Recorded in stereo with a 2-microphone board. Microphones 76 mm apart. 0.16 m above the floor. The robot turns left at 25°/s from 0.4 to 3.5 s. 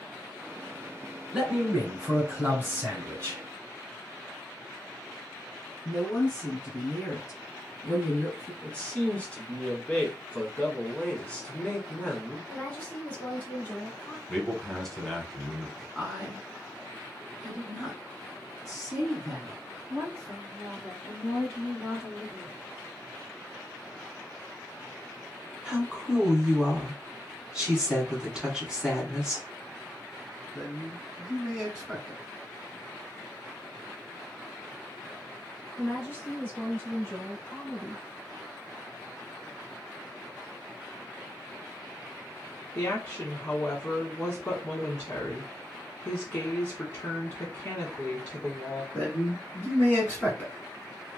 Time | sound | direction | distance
1.3 | a man speaking | 20° right | 2 m
5.8 | a woman speaking | 35° left (ahead or behind) | 2.0 m
8.6 | a man speaking | 15° left (ahead or behind) | 1.2 m
12.5 | a woman speaking | 20° left (ahead or behind) | 1.8 m
14.3 | a man speaking | 5° left (ahead or behind) | 1.0 m
15.9 | a woman speaking | centre (ahead or behind) | 1.6 m
19.9 | a woman speaking | 20° right (ahead or behind) | 1.1 m
25.6 | a woman speaking | 10° right (ahead or behind) | 1.5 m
30.5 | a man speaking | 10° right (ahead or behind) | 1.8 m
35.8 | a woman speaking | 25° left (ahead or behind) | 2.0 m
42.8 | a woman speaking | 20° left (ahead or behind) | 1.1 m
48.9 | a man speaking | 25° left (ahead or behind) | 1.5 m